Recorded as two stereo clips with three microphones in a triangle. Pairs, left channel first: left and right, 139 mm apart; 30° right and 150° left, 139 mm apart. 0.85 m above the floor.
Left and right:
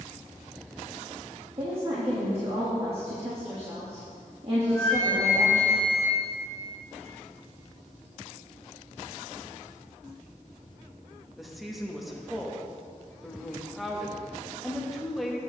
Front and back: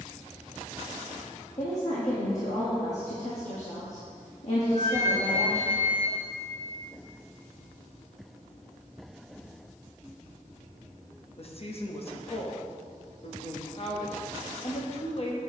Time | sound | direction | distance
1.6 | a woman speaking | 50° right | 1.5 m
4.7 | a flute | 5° left | 2.5 m
11.4 | a woman speaking | straight ahead | 1.0 m